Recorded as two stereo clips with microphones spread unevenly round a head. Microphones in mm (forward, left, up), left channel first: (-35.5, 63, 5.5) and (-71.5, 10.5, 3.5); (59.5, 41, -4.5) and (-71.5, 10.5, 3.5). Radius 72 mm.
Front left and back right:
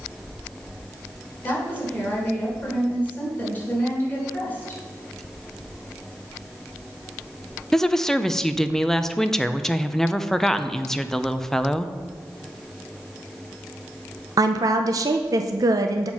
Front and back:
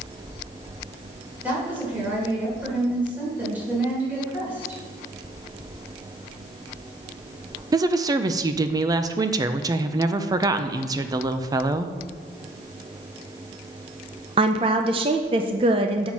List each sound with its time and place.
1.4 s a woman speaking: 115° left, 4 m
7.7 s a woman speaking: 140° left, 0.6 m
14.4 s a woman speaking: 115° right, 0.6 m